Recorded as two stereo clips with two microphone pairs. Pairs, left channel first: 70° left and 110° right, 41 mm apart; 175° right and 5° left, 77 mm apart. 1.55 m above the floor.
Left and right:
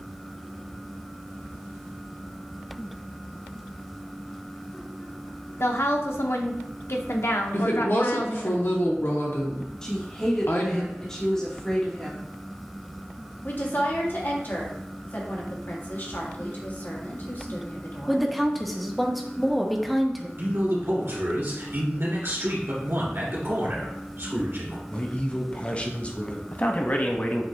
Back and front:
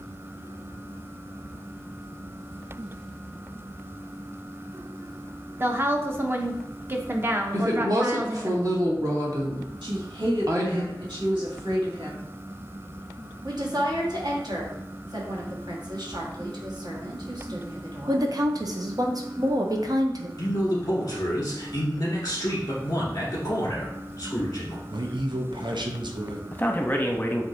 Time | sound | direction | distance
5.6 | a woman speaking | 70° left | 0.7 m
7.5 | a woman speaking | 50° left | 1.2 m
9.8 | a woman speaking | 5° right | 1.7 m
13.4 | a woman speaking | 35° left | 1.4 m
18.1 | a woman speaking | 20° right | 0.7 m
20.4 | a man speaking | 130° right | 2.0 m
24.9 | a man speaking | 15° left | 0.6 m
26.5 | a man speaking | 120° left | 0.7 m